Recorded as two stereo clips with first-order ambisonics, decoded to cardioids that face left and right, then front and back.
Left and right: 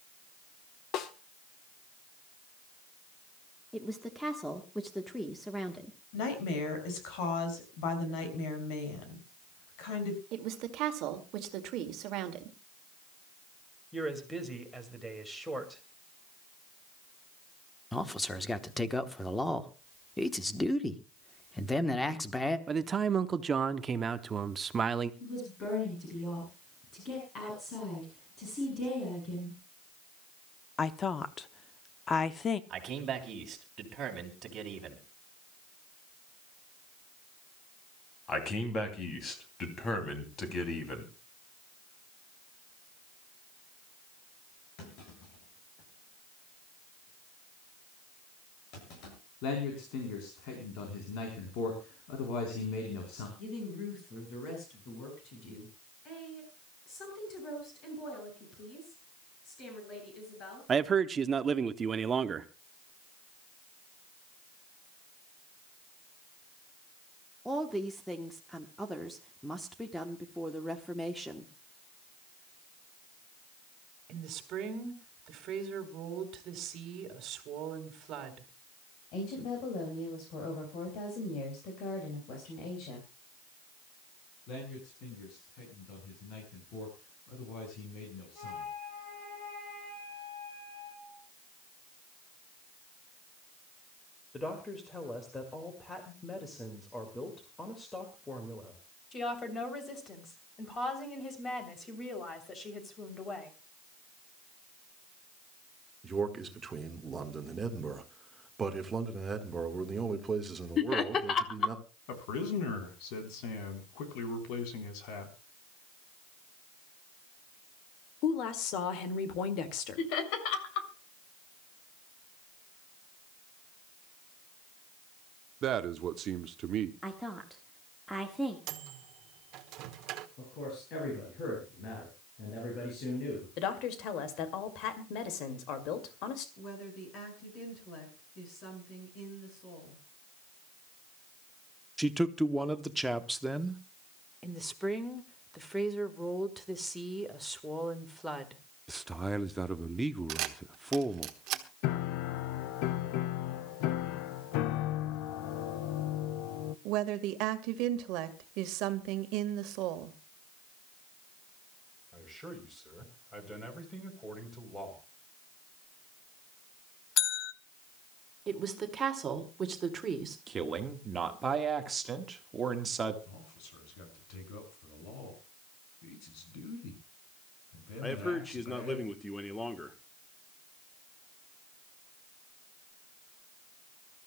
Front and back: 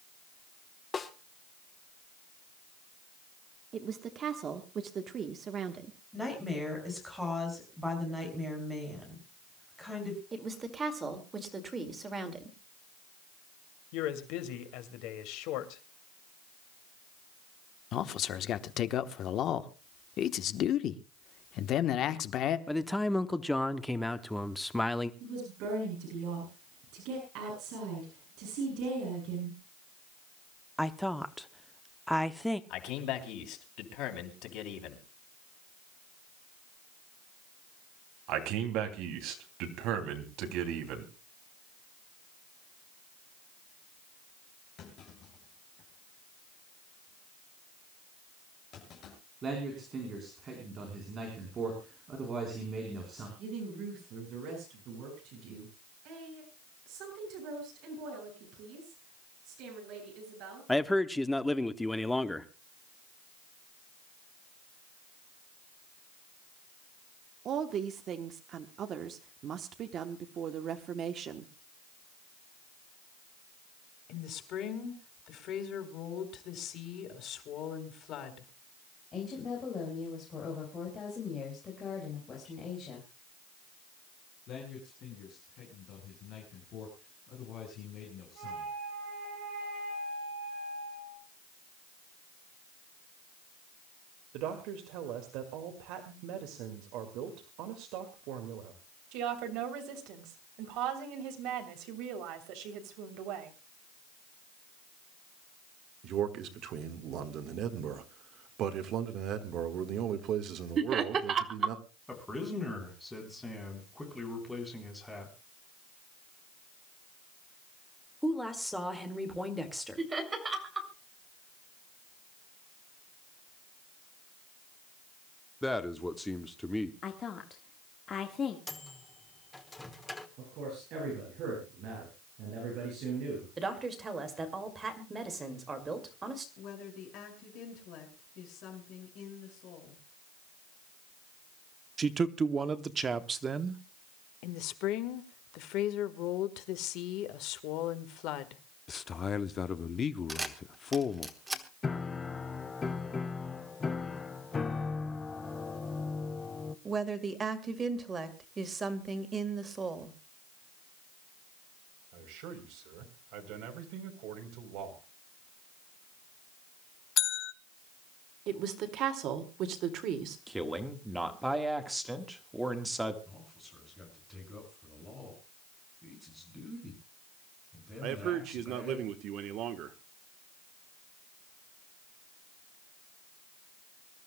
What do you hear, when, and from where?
0.9 s a snare drum: 65° left, 1.2 m
3.7 s a woman speaking: 175° left, 1.1 m
6.1 s a woman speaking: 90° left, 5 m
10.3 s a woman speaking: 110° right, 1.8 m
13.9 s a man speaking: straight ahead, 2.5 m
17.9 s a man speaking: 10° left, 1.1 m
22.7 s a man speaking: 80° right, 0.7 m
25.2 s a woman speaking: 150° left, 8 m
30.8 s a woman speaking: 90° left, 0.7 m
32.7 s a man speaking: 30° right, 3.5 m
38.3 s a man speaking: 150° left, 3 m
44.8 s a clunk: 55° left, 7.5 m
49.4 s a man speaking: 115° left, 4 m
53.4 s a woman speaking: 135° left, 8.5 m
56.0 s a woman speaking: 140° left, 8 m
60.7 s a man speaking: 75° right, 0.7 m
67.5 s a woman speaking: straight behind, 1.0 m
74.1 s a woman speaking: 45° right, 3 m
79.1 s a woman speaking: 65° left, 4 m
84.5 s a man speaking: 50° left, 7 m
88.3 s a flute: 140° left, 6 m
94.3 s a woman speaking: 170° left, 2.0 m
99.1 s a woman speaking: 155° left, 3 m
106.0 s a man speaking: 160° right, 1.4 m
110.8 s laughter: 135° left, 1.1 m
112.1 s a man speaking: 85° left, 4 m
118.2 s a woman speaking: 90° left, 1.8 m
120.0 s laughter: 105° left, 2.5 m
125.6 s a man speaking: 85° right, 0.8 m
127.0 s a woman speaking: straight ahead, 1.3 m
128.7 s a microwave: 80° right, 1.2 m
130.4 s a man speaking: 135° left, 9 m
133.6 s a woman speaking: 110° left, 2 m
136.6 s a woman speaking: 40° left, 6.5 m
142.0 s a man speaking: 170° right, 0.8 m
144.4 s a woman speaking: straight ahead, 1.5 m
148.9 s a man speaking: 15° right, 0.6 m
150.3 s a camera shutter: 100° right, 1.3 m
151.8 s a piano: 75° left, 0.6 m
156.8 s a woman speaking: 110° right, 1.7 m
162.1 s a man speaking: 170° left, 3.5 m
167.2 s a bell: 45° left, 0.5 m
168.5 s a woman speaking: 155° right, 1.9 m
170.5 s a man speaking: 105° right, 1.2 m
173.3 s a man speaking: 90° left, 6 m
178.0 s a man speaking: 170° left, 1.2 m